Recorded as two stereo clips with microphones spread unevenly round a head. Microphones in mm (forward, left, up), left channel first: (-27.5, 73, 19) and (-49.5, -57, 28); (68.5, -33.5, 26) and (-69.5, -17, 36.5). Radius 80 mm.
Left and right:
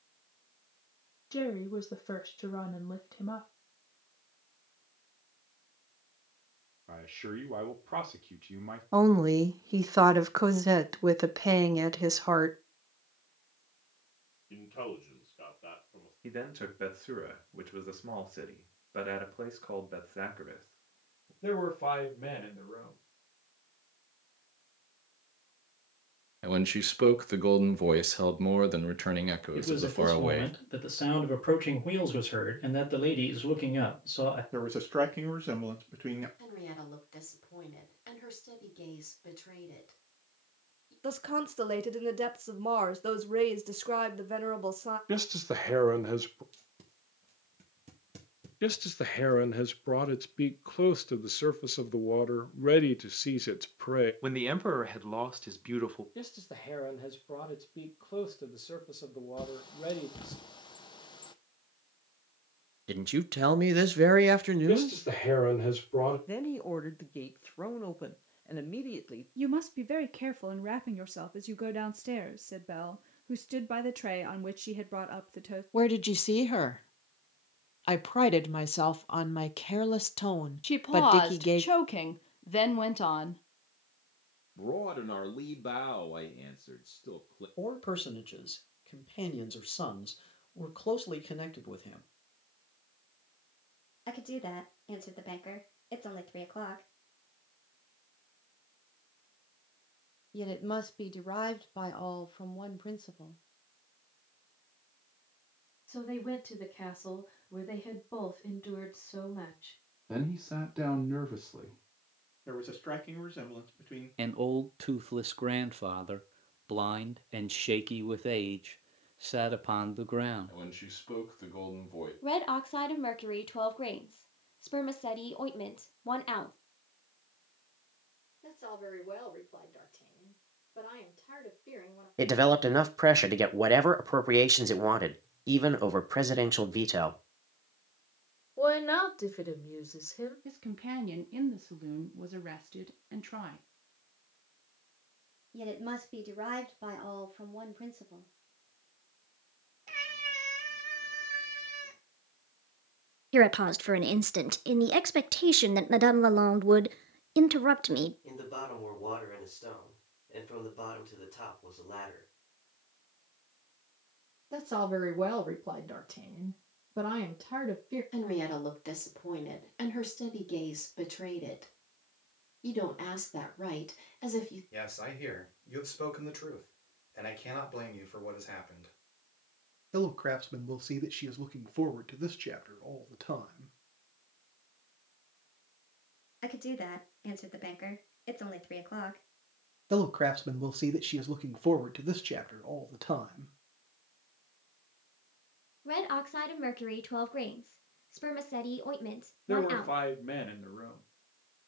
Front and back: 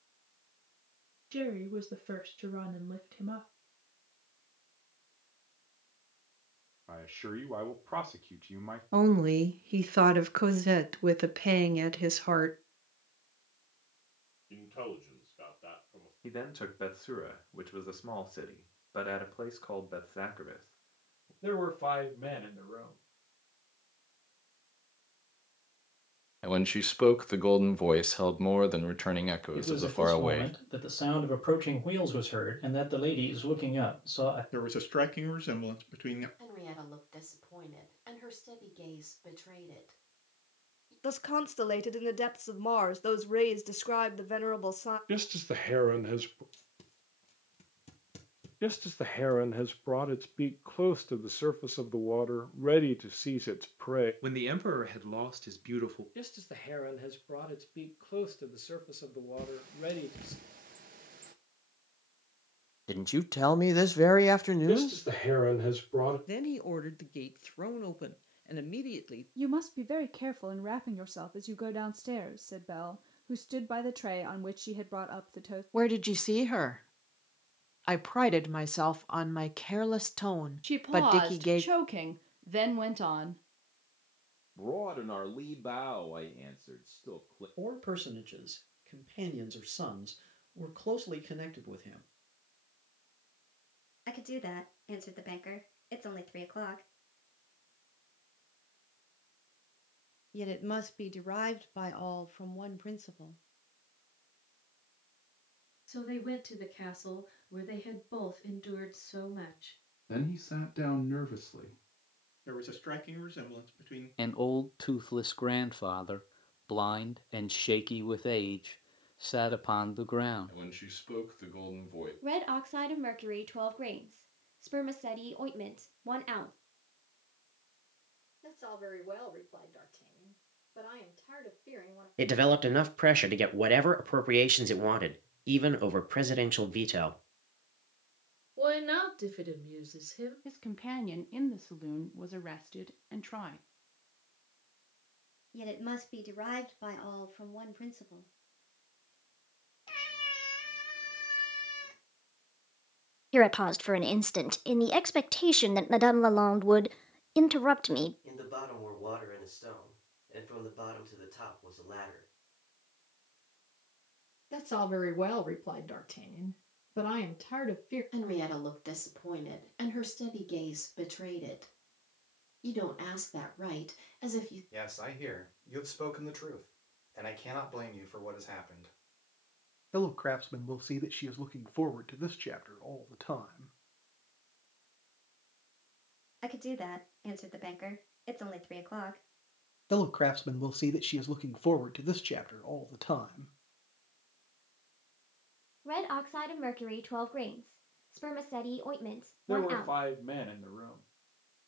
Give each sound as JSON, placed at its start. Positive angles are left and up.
{"t": 1.3, "sound": "a woman speaking", "azimuth_deg": 140, "distance_m": 1.1}
{"t": 6.9, "sound": "a man speaking", "azimuth_deg": -110, "distance_m": 1.8}
{"t": 8.9, "sound": "a woman speaking", "azimuth_deg": -165, "distance_m": 0.9}
{"t": 14.5, "sound": "a man speaking", "azimuth_deg": 40, "distance_m": 5.0}
{"t": 16.2, "sound": "a man speaking", "azimuth_deg": -60, "distance_m": 2.0}
{"t": 21.4, "sound": "a man speaking", "azimuth_deg": 40, "distance_m": 4.5}
{"t": 26.4, "sound": "a man speaking", "azimuth_deg": -90, "distance_m": 1.0}
{"t": 29.6, "sound": "a man speaking", "azimuth_deg": 55, "distance_m": 4.0}
{"t": 34.5, "sound": "a man speaking", "azimuth_deg": -25, "distance_m": 1.4}
{"t": 36.4, "sound": "a woman speaking", "azimuth_deg": 75, "distance_m": 4.0}
{"t": 41.0, "sound": "a woman speaking", "azimuth_deg": -45, "distance_m": 0.8}
{"t": 45.1, "sound": "a man speaking", "azimuth_deg": -165, "distance_m": 1.1}
{"t": 46.5, "sound": "tape being pulled", "azimuth_deg": -50, "distance_m": 1.5}
{"t": 48.6, "sound": "a man speaking", "azimuth_deg": 70, "distance_m": 0.6}
{"t": 54.2, "sound": "a man speaking", "azimuth_deg": 180, "distance_m": 1.1}
{"t": 56.1, "sound": "a man speaking", "azimuth_deg": 15, "distance_m": 1.7}
{"t": 59.4, "sound": "a bird", "azimuth_deg": 135, "distance_m": 0.8}
{"t": 62.9, "sound": "a man speaking", "azimuth_deg": -75, "distance_m": 0.6}
{"t": 64.7, "sound": "a man speaking", "azimuth_deg": 55, "distance_m": 5.0}
{"t": 66.3, "sound": "a woman speaking", "azimuth_deg": 5, "distance_m": 0.7}
{"t": 69.4, "sound": "a woman speaking", "azimuth_deg": -125, "distance_m": 0.6}
{"t": 75.7, "sound": "a woman speaking", "azimuth_deg": 70, "distance_m": 0.6}
{"t": 80.6, "sound": "a woman speaking", "azimuth_deg": 125, "distance_m": 0.7}
{"t": 84.6, "sound": "a man speaking", "azimuth_deg": 70, "distance_m": 0.8}
{"t": 87.6, "sound": "a man speaking", "azimuth_deg": 130, "distance_m": 1.6}
{"t": 94.1, "sound": "a woman speaking", "azimuth_deg": 20, "distance_m": 1.9}
{"t": 100.3, "sound": "a woman speaking", "azimuth_deg": 25, "distance_m": 0.9}
{"t": 105.9, "sound": "a woman speaking", "azimuth_deg": 5, "distance_m": 3.0}
{"t": 110.1, "sound": "a man speaking", "azimuth_deg": -15, "distance_m": 2.0}
{"t": 112.5, "sound": "a man speaking", "azimuth_deg": 0, "distance_m": 2.5}
{"t": 114.2, "sound": "a man speaking", "azimuth_deg": -55, "distance_m": 0.6}
{"t": 120.5, "sound": "a man speaking", "azimuth_deg": 15, "distance_m": 3.5}
{"t": 122.2, "sound": "a woman speaking", "azimuth_deg": 130, "distance_m": 1.4}
{"t": 128.4, "sound": "a woman speaking", "azimuth_deg": 35, "distance_m": 5.0}
{"t": 132.2, "sound": "a man speaking", "azimuth_deg": -165, "distance_m": 1.0}
{"t": 138.6, "sound": "a woman speaking", "azimuth_deg": 150, "distance_m": 1.6}
{"t": 140.4, "sound": "a woman speaking", "azimuth_deg": -90, "distance_m": 1.0}
{"t": 145.5, "sound": "a woman speaking", "azimuth_deg": -40, "distance_m": 2.0}
{"t": 149.9, "sound": "a cat meowing", "azimuth_deg": -60, "distance_m": 1.5}
{"t": 153.3, "sound": "a woman speaking", "azimuth_deg": -90, "distance_m": 0.5}
{"t": 158.2, "sound": "a man speaking", "azimuth_deg": 30, "distance_m": 4.5}
{"t": 164.5, "sound": "a woman speaking", "azimuth_deg": -35, "distance_m": 1.7}
{"t": 168.1, "sound": "a woman speaking", "azimuth_deg": 40, "distance_m": 3.0}
{"t": 174.7, "sound": "a man speaking", "azimuth_deg": 60, "distance_m": 5.0}
{"t": 179.9, "sound": "a man speaking", "azimuth_deg": -80, "distance_m": 1.3}
{"t": 186.4, "sound": "a woman speaking", "azimuth_deg": 80, "distance_m": 1.8}
{"t": 189.9, "sound": "a man speaking", "azimuth_deg": -50, "distance_m": 1.2}
{"t": 195.8, "sound": "a woman speaking", "azimuth_deg": 75, "distance_m": 1.7}
{"t": 199.5, "sound": "a man speaking", "azimuth_deg": 60, "distance_m": 2.5}